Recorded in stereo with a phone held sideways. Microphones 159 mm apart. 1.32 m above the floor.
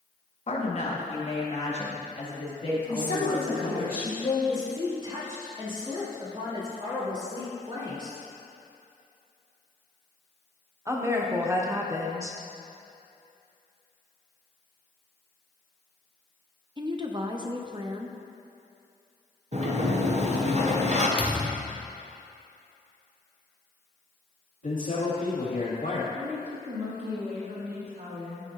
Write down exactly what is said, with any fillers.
Hard enough, you may imagine, as it is big. In some ways, another, she rolled his feet tight and slipped upon its horrible sleek flames. A miracle had happened. Can you devise any plan? Then several people here inquired.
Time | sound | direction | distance
0.5 | a woman speaking | 45° left (ahead or behind) | 1.2 m
2.9 | a woman speaking | 65° left (ahead or behind) | 2.5 m
4.5 | a woman speaking | 30° right (ahead or behind) | 2.5 m
10.9 | a woman speaking | 20° right (ahead or behind) | 0.9 m
16.8 | a woman speaking | 30° right (ahead or behind) | 0.6 m
19.5 | a sliding door | 45° right (ahead or behind) | 0.8 m
21.2 | a thud | 10° right (ahead or behind) | 0.7 m
24.6 | a man speaking | 55° left (ahead or behind) | 2.5 m
26.1 | a woman speaking | 85° right | 2.5 m